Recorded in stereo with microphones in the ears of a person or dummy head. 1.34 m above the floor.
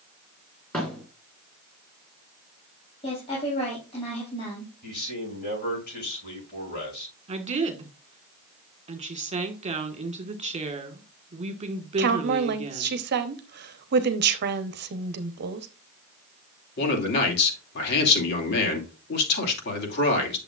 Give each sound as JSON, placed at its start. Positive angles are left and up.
{"t": 0.7, "sound": "a thud", "side_deg": 5, "distance_m": 3.0}
{"t": 3.0, "sound": "a woman speaking", "side_deg": 35, "distance_m": 3.0}
{"t": 4.8, "sound": "a man speaking", "side_deg": 55, "distance_m": 6.5}
{"t": 7.3, "sound": "a woman speaking", "side_deg": -35, "distance_m": 1.5}
{"t": 12.0, "sound": "a woman speaking", "side_deg": -55, "distance_m": 0.9}
{"t": 16.8, "sound": "a man speaking", "side_deg": 55, "distance_m": 2.5}